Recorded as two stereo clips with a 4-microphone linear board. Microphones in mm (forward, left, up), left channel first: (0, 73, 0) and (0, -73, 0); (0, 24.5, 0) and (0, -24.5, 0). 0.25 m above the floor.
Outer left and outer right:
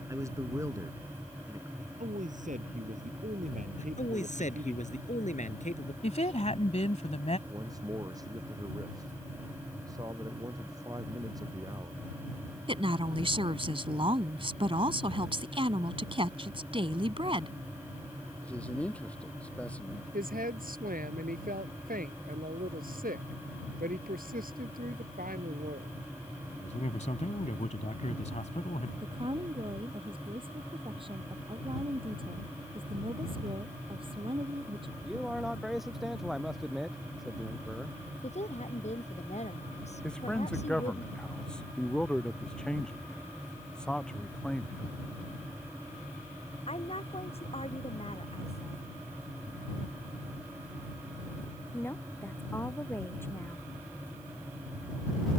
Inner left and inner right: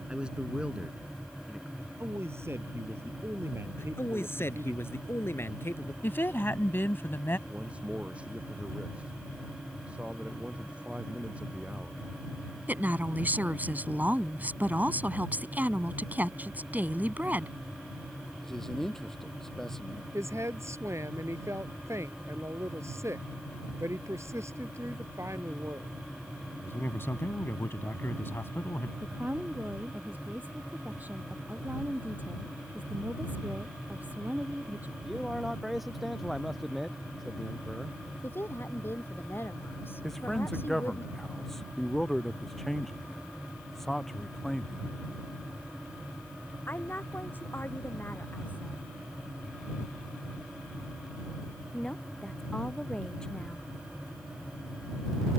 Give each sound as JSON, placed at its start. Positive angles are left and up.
{"t": 0.1, "sound": "a man speaking", "side_deg": -20}
{"t": 1.8, "sound": "a man speaking", "side_deg": -55}
{"t": 3.8, "sound": "a man speaking", "side_deg": 55}
{"t": 6.0, "sound": "a woman speaking", "side_deg": 45}
{"t": 7.5, "sound": "a man speaking", "side_deg": -25}
{"t": 12.7, "sound": "a woman speaking", "side_deg": -35}
{"t": 18.4, "sound": "a man speaking", "side_deg": 10}
{"t": 20.1, "sound": "a woman speaking", "side_deg": -70}
{"t": 26.6, "sound": "a man speaking", "side_deg": 50}
{"t": 29.0, "sound": "a woman speaking", "side_deg": -35}
{"t": 35.0, "sound": "a man speaking", "side_deg": 0}
{"t": 38.2, "sound": "a woman speaking", "side_deg": 45}
{"t": 40.0, "sound": "a man speaking", "side_deg": 5}
{"t": 46.7, "sound": "a woman speaking", "side_deg": 40}
{"t": 51.7, "sound": "a woman speaking", "side_deg": 15}